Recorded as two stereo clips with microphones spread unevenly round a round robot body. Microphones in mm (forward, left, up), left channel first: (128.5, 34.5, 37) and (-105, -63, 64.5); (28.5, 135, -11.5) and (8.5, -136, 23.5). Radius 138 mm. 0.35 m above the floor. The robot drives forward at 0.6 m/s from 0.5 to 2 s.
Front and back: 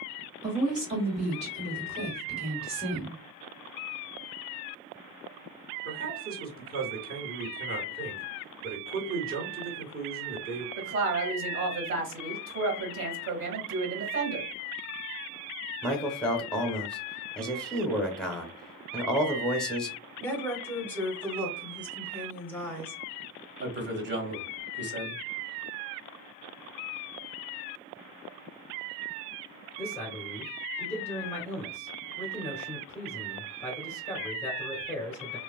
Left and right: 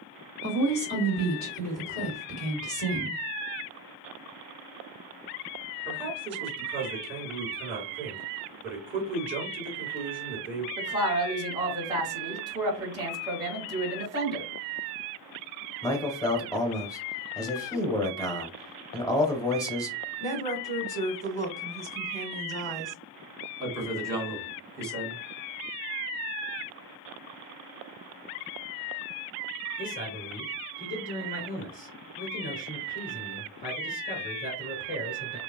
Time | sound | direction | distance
0.4 | a woman speaking | 125° left | 1.8 m
5.8 | a man speaking | 160° right | 1.6 m
10.8 | a woman speaking | 175° right | 1.3 m
15.8 | a man speaking | 85° left | 0.8 m
20.2 | a woman speaking | 65° left | 1.1 m
23.6 | a man speaking | 175° right | 1.3 m
29.8 | a man speaking | 90° left | 1.7 m